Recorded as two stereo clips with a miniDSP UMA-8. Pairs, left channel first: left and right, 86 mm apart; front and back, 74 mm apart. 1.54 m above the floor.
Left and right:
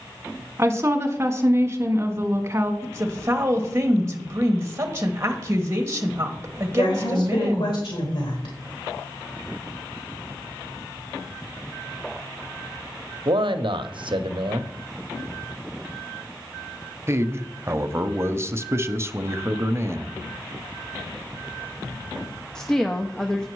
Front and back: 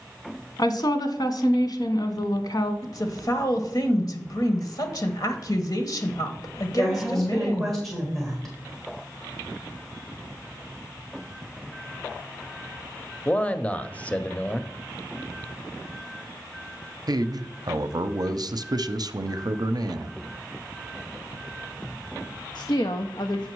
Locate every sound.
0.6 s a woman speaking: 30° right, 1.3 m
2.8 s a woman speaking: 30° right, 1.1 m
6.8 s a woman speaking: 90° left, 2.5 m
13.2 s a man speaking: 75° right, 0.7 m
17.1 s a man speaking: 150° right, 0.6 m
22.6 s a woman speaking: 10° left, 0.6 m